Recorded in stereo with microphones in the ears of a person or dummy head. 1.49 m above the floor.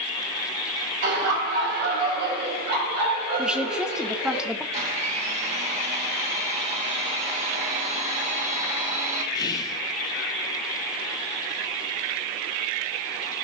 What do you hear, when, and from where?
1.0 s laughter: 55° right (ahead or behind), 4 m; by 4.4 s 50° right (ahead or behind), 7 m
3.4 s a woman speaking: centre (ahead or behind), 0.7 m
4.7 s a blender: 30° right (ahead or behind), 1.5 m
9.3 s whispering: 15° left (ahead or behind), 0.5 m